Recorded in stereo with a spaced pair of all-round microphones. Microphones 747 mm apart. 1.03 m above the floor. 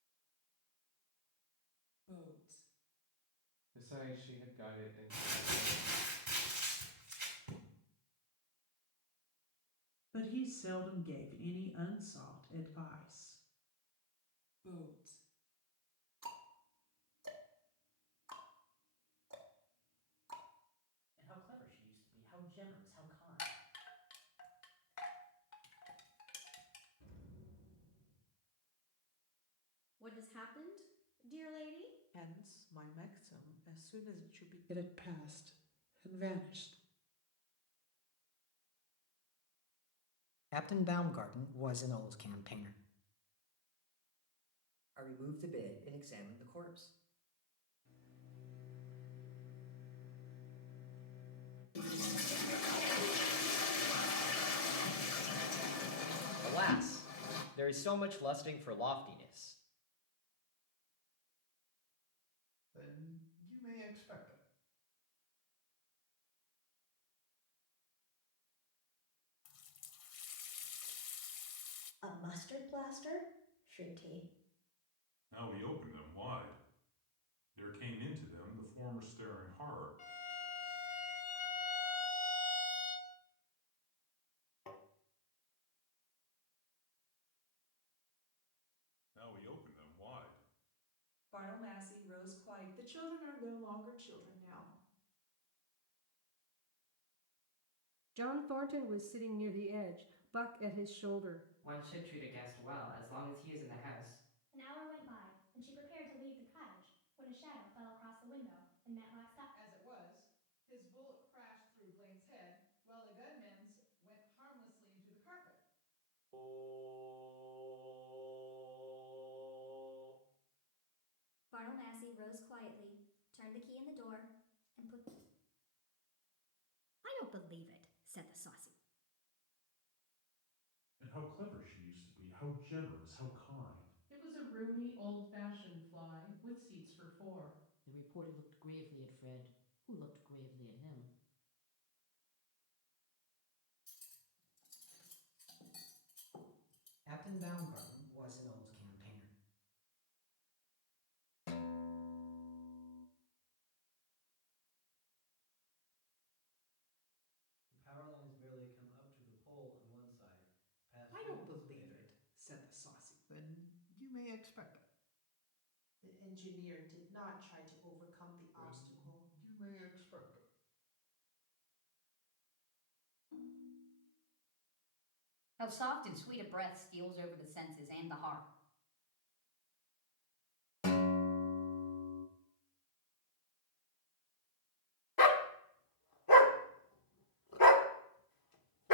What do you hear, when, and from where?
2.1 s a woman speaking: 45° left (ahead or behind), 2 m
3.8 s a man speaking: 35° right (ahead or behind), 1.5 m
5.1 s crumpling: 60° right (ahead or behind), 2.5 m
10.1 s a woman speaking: 20° left (ahead or behind), 1.5 m
14.6 s a woman speaking: 20° left (ahead or behind), 1.7 m
16.2 s ticking: 25° right (ahead or behind), 1.8 m
21.2 s a man speaking: 10° right (ahead or behind), 4 m
23.4 s a chime: 75° left (ahead or behind), 1.4 m
27.0 s an explosion: 70° left (ahead or behind), 3 m
30.0 s a woman speaking: centre (ahead or behind), 2 m
32.1 s a woman speaking: 65° left (ahead or behind), 1.5 m
34.7 s a woman speaking: 15° right (ahead or behind), 1.5 m
40.5 s a man speaking: 50° left (ahead or behind), 0.8 m
45.0 s a man speaking: 50° right (ahead or behind), 1.6 m
47.9 s a microwave: 20° left (ahead or behind), 1.8 m
51.8 s a toilet flushing: 55° left (ahead or behind), 1.0 m
56.4 s a man speaking: 55° left (ahead or behind), 1.2 m
62.7 s a man speaking: 55° right (ahead or behind), 6.5 m
69.5 s a running tap: 55° left (ahead or behind), 0.5 m
72.0 s a woman speaking: 75° left (ahead or behind), 2.5 m
75.3 s a man speaking: 30° right (ahead or behind), 2.5 m
80.0 s a violin: 55° left (ahead or behind), 1.2 m
84.7 s tapping: 25° left (ahead or behind), 1.3 m
89.2 s a man speaking: 45° left (ahead or behind), 1.5 m
91.3 s a woman speaking: 80° left, 4.5 m
92.8 s a woman speaking: 25° right (ahead or behind), 3.5 m
98.2 s a woman speaking: 25° right (ahead or behind), 0.6 m
101.6 s a man speaking: 30° right (ahead or behind), 6.5 m
104.5 s a woman speaking: 45° right (ahead or behind), 4.5 m
109.5 s a woman speaking: 45° right (ahead or behind), 5 m
116.3 s singing: 65° right (ahead or behind), 1.4 m
121.5 s a woman speaking: 85° left, 1.6 m
125.1 s writing: 10° right (ahead or behind), 1.7 m
127.0 s a woman speaking: 15° right (ahead or behind), 0.9 m
131.0 s a man speaking: 40° right (ahead or behind), 2.5 m
134.1 s a woman speaking: 20° right (ahead or behind), 4.5 m
137.9 s a woman speaking: 30° left (ahead or behind), 0.9 m
143.9 s cutlery clinking: 50° left (ahead or behind), 2.5 m
147.1 s a man speaking: 55° right (ahead or behind), 6 m
151.5 s a guitar: 60° left (ahead or behind), 0.8 m
157.7 s a man speaking: 25° right (ahead or behind), 6 m
161.1 s a woman speaking: 15° right (ahead or behind), 2.5 m
163.3 s a man speaking: 25° left (ahead or behind), 1.2 m
166.0 s a woman speaking: 30° right (ahead or behind), 5 m
168.6 s a man speaking: 65° left (ahead or behind), 2 m
173.3 s a ringtone: 70° left (ahead or behind), 4 m
175.6 s a woman speaking: 40° right (ahead or behind), 1.7 m
180.8 s a guitar: 50° left (ahead or behind), 1.6 m
185.2 s a dog barking: 30° left (ahead or behind), 0.8 m